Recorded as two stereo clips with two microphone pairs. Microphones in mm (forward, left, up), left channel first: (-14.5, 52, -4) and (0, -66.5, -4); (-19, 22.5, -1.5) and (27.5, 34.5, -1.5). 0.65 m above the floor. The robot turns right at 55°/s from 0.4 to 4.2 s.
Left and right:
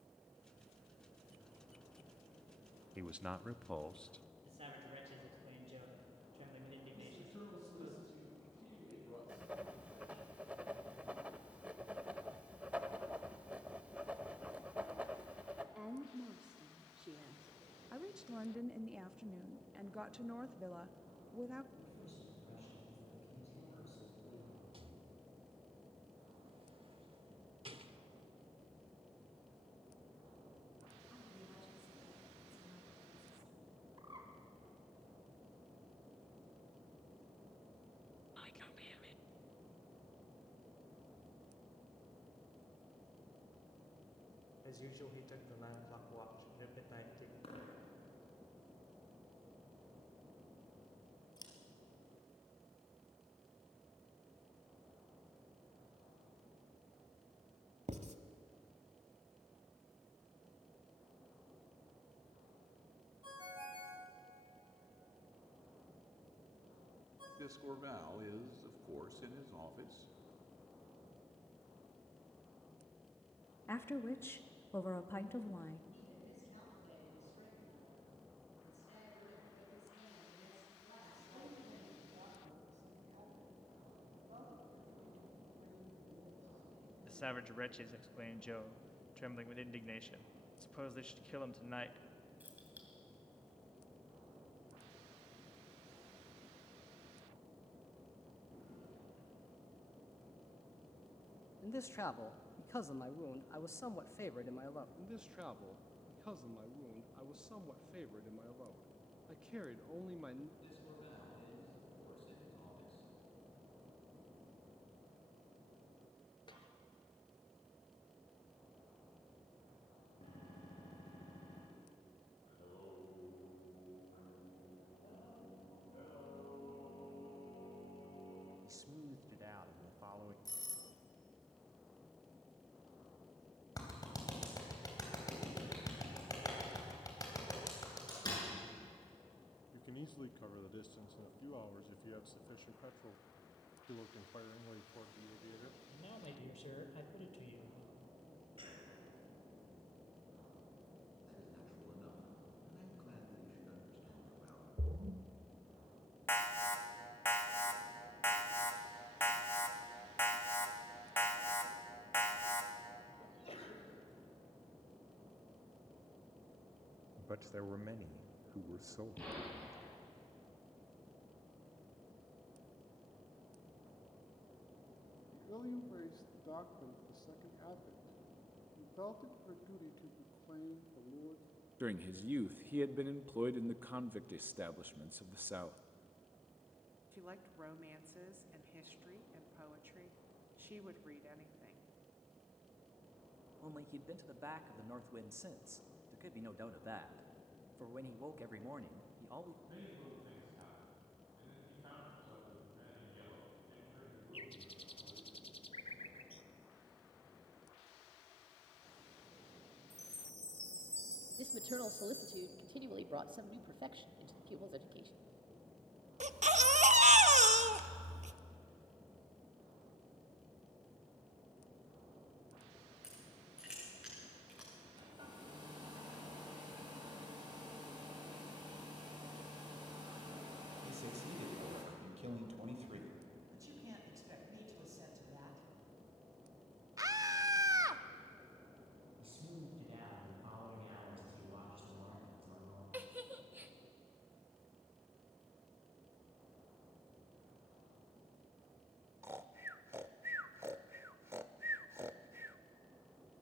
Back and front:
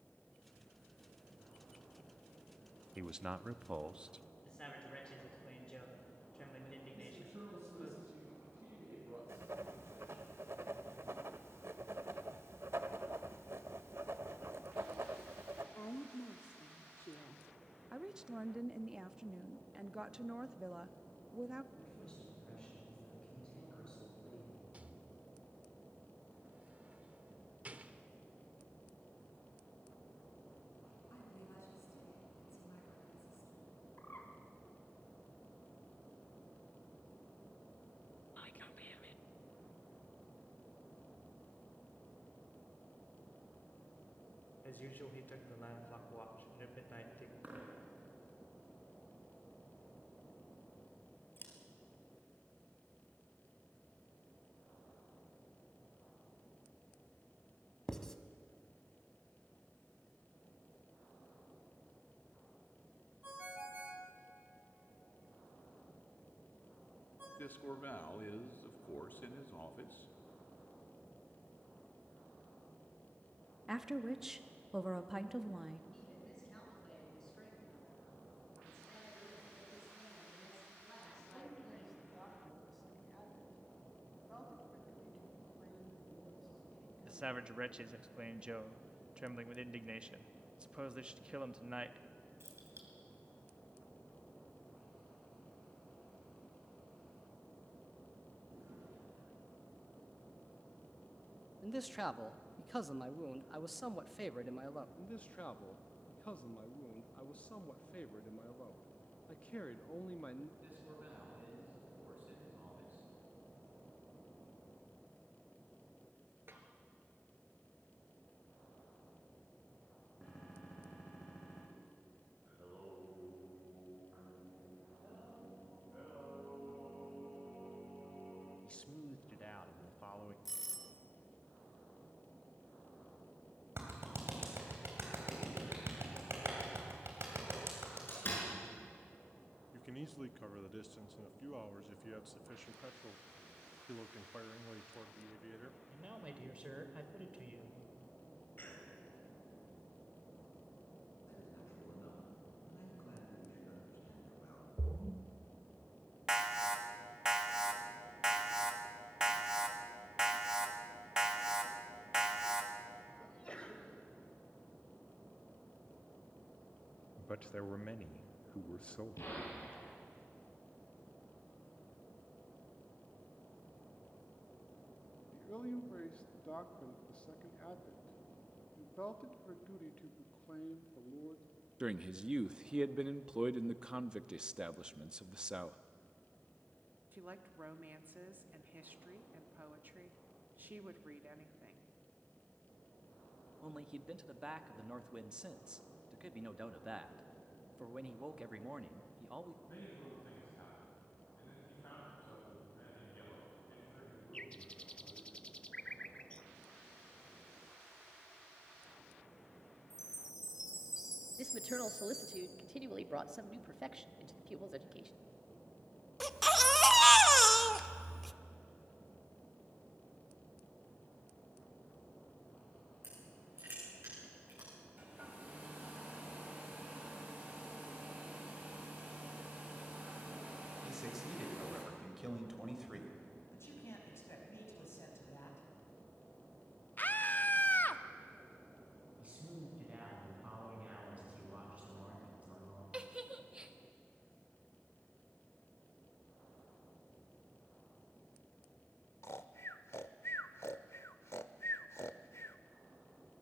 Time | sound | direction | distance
3.0 | a man speaking | 35° right | 0.5 m
4.5 | a man speaking | 100° right | 2.0 m
6.9 | a woman speaking | 35° left | 5 m
9.3 | writing | 5° right | 1.0 m
15.8 | a woman speaking | 165° right | 1.0 m
17.9 | a woman speaking | 15° right | 0.6 m
21.7 | a woman speaking | 125° left | 9.5 m
24.7 | a rattle | 45° right | 0.8 m
31.1 | a woman speaking | 170° right | 5.5 m
34.0 | a bird | 135° right | 2.0 m
38.4 | whispering | straight behind | 0.6 m
44.6 | a man speaking | 150° left | 2 m
47.4 | a dropped coin | 65° left | 3.5 m
51.4 | scissors | 150° left | 2.5 m
57.9 | writing | 90° right | 1.1 m
63.2 | a ringtone | 35° right | 4.5 m
67.4 | a man speaking | 135° right | 1.2 m
73.7 | a woman speaking | 75° left | 0.9 m
75.9 | a woman speaking | 115° left | 7.5 m
81.2 | a man speaking | 80° right | 4.5 m
87.0 | a man speaking | 25° left | 0.6 m
92.4 | keys jangling | 10° right | 2.5 m
98.5 | a drawer | 20° left | 5.5 m
101.6 | a man speaking | 100° left | 0.5 m
105.0 | a man speaking | 155° right | 0.5 m
110.6 | a man speaking | 60° left | 5.5 m
116.5 | a snare drum | 50° left | 2 m
120.2 | a gunshot | 105° left | 8.5 m
122.5 | singing | 80° left | 9 m
128.6 | a man speaking | 120° right | 1.0 m
130.4 | a doorbell | 90° left | 1.0 m
133.8 | a clap | 40° left | 3.5 m
138.1 | a door slam | 150° left | 7 m
139.7 | a man speaking | 100° left | 0.7 m
145.9 | a man speaking | 75° left | 2 m
148.6 | a cough | 120° right | 3.5 m
151.3 | a man speaking | 170° right | 7 m
154.8 | a splash | 55° right | 0.7 m
156.3 | an alarm | 60° left | 1.8 m
163.2 | a sneeze | 125° left | 2.5 m
167.2 | a man speaking | 120° right | 0.6 m
169.2 | a gunshot | 175° left | 9 m
175.3 | a man speaking | 135° left | 1.1 m
181.8 | a man speaking | 30° right | 0.5 m
187.1 | a woman speaking | 15° right | 1.0 m
193.6 | a man speaking | 40° right | 0.9 m
199.6 | a man speaking | 140° right | 5 m
204.3 | a bird | 130° left | 0.8 m
209.9 | a chime | 65° right | 5 m
211.4 | a woman speaking | 60° right | 0.8 m
216.2 | a baby crying | 75° right | 0.6 m
223.0 | crushing | straight ahead | 9 m
225.0 | a hair dryer | 35° right | 5 m
230.8 | a man speaking | 65° right | 3 m
233.5 | a man speaking | 145° right | 4.5 m
237.0 | a scream | 135° right | 0.7 m
239.2 | a man speaking | 45° right | 6 m
242.9 | a giggle | 25° right | 1.2 m
249.2 | snoring | 150° right | 0.7 m